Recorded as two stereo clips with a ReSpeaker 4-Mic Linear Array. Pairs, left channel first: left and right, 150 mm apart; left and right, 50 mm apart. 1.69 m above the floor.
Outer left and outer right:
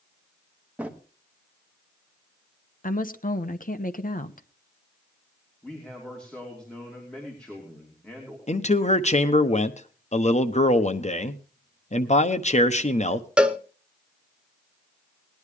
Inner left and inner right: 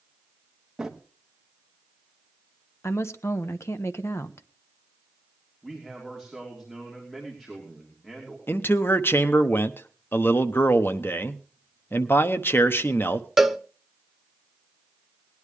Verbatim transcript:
I must own I can't make it out. Into her chamber went a little girl one day, and by a chair she knelt.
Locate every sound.
0.8 s a drawer: 10° right (ahead or behind), 1.3 m
2.8 s a woman speaking: 65° left (ahead or behind), 0.9 m
5.6 s a man speaking: 5° left (ahead or behind), 3 m
8.5 s a man speaking: 50° left (ahead or behind), 1.0 m
13.4 s a cowbell: 5° right (ahead or behind), 0.8 m